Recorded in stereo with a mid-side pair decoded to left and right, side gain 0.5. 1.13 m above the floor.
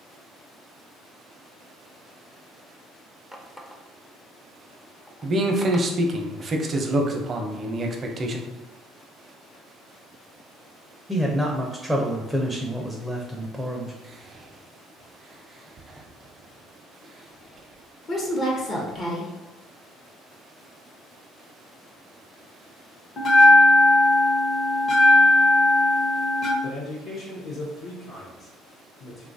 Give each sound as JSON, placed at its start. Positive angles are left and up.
{"t": 3.3, "sound": "a running tap", "azimuth_deg": 10, "distance_m": 0.5}
{"t": 5.2, "sound": "a man speaking", "azimuth_deg": -35, "distance_m": 0.6}
{"t": 11.1, "sound": "a man speaking", "azimuth_deg": 0, "distance_m": 0.5}
{"t": 14.0, "sound": "whispering", "azimuth_deg": -35, "distance_m": 0.6}
{"t": 18.1, "sound": "a woman speaking", "azimuth_deg": 50, "distance_m": 0.8}
{"t": 23.2, "sound": "a bell", "azimuth_deg": 50, "distance_m": 0.9}
{"t": 26.6, "sound": "a man speaking", "azimuth_deg": 60, "distance_m": 0.8}